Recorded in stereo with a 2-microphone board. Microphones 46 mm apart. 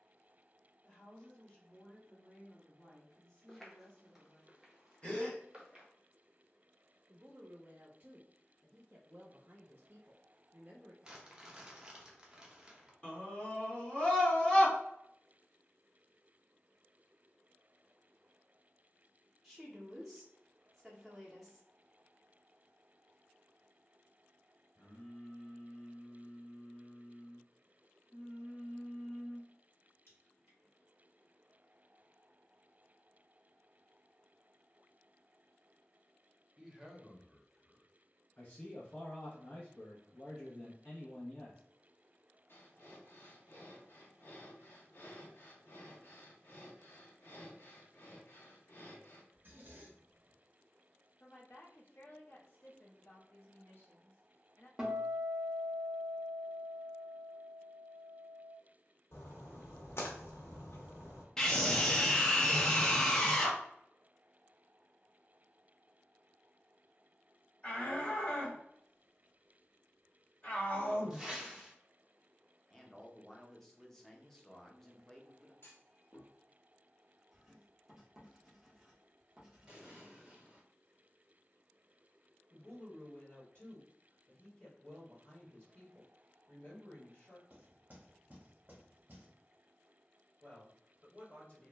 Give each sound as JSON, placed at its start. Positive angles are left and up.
{"t": 0.8, "sound": "a woman speaking", "side_deg": 20, "distance_m": 1.3}
{"t": 3.5, "sound": "footsteps", "side_deg": 5, "distance_m": 0.8}
{"t": 5.0, "sound": "a gasp", "side_deg": 20, "distance_m": 1.0}
{"t": 7.1, "sound": "a woman speaking", "side_deg": -35, "distance_m": 0.5}
{"t": 11.0, "sound": "crumpling", "side_deg": -20, "distance_m": 0.6}
{"t": 13.0, "sound": "a scream", "side_deg": 25, "distance_m": 1.4}
{"t": 19.4, "sound": "a woman speaking", "side_deg": 0, "distance_m": 0.7}
{"t": 24.8, "sound": "singing", "side_deg": 45, "distance_m": 0.9}
{"t": 30.1, "sound": "a crack", "side_deg": 65, "distance_m": 1.2}
{"t": 36.6, "sound": "a man speaking", "side_deg": -5, "distance_m": 0.7}
{"t": 38.4, "sound": "a man speaking", "side_deg": 35, "distance_m": 0.5}
{"t": 42.5, "sound": "breathing", "side_deg": 50, "distance_m": 0.6}
{"t": 49.3, "sound": "a zipper", "side_deg": -45, "distance_m": 0.6}
{"t": 51.2, "sound": "a woman speaking", "side_deg": 50, "distance_m": 0.9}
{"t": 54.8, "sound": "a guitar", "side_deg": -15, "distance_m": 0.6}
{"t": 59.1, "sound": "a splash", "side_deg": 70, "distance_m": 0.7}
{"t": 61.4, "sound": "a scream", "side_deg": 15, "distance_m": 0.5}
{"t": 67.6, "sound": "a shout", "side_deg": 40, "distance_m": 1.3}
{"t": 71.1, "sound": "a whoosh", "side_deg": -10, "distance_m": 0.7}
{"t": 72.7, "sound": "a man speaking", "side_deg": 10, "distance_m": 0.6}
{"t": 75.6, "sound": "a clunk", "side_deg": 55, "distance_m": 0.7}
{"t": 77.3, "sound": "writing", "side_deg": -5, "distance_m": 0.9}
{"t": 79.7, "sound": "an explosion", "side_deg": -25, "distance_m": 0.8}
{"t": 82.5, "sound": "a woman speaking", "side_deg": 35, "distance_m": 1.5}
{"t": 87.5, "sound": "knocking", "side_deg": -35, "distance_m": 1.0}
{"t": 90.4, "sound": "a man speaking", "side_deg": 30, "distance_m": 1.4}